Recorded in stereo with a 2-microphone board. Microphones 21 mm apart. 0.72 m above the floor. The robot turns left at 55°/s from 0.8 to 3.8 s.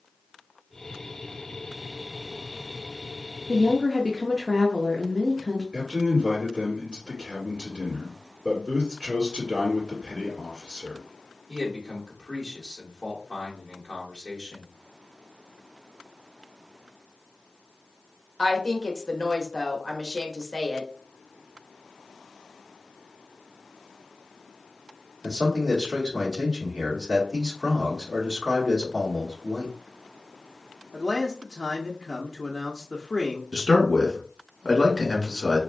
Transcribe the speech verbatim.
The younger had become a traveler in many countries. Captain invited them into the cabin to dinner, but Booth chose to dine with the petty officer. He had become capricious and fault-finding in conversation. I think it's the noise, though. I'm ashamed to say it. And something that strikes my attention here is that these frogs are described as almost white. At last the time had come to announce the freeing. To start with, I'd like to emphasize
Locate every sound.
3.5 s a woman speaking: 20° right (ahead or behind), 0.6 m; by 5.6 s 15° right (ahead or behind), 0.6 m
5.7 s a man speaking: 40° right (ahead or behind), 1.5 m
11.5 s a man speaking: 35° right (ahead or behind), 1.7 m
18.4 s a woman speaking: 20° left (ahead or behind), 0.8 m
25.2 s a man speaking: 35° right (ahead or behind), 1.6 m
30.9 s a man speaking: 10° left (ahead or behind), 0.6 m
33.5 s a man speaking: centre (ahead or behind), 1.6 m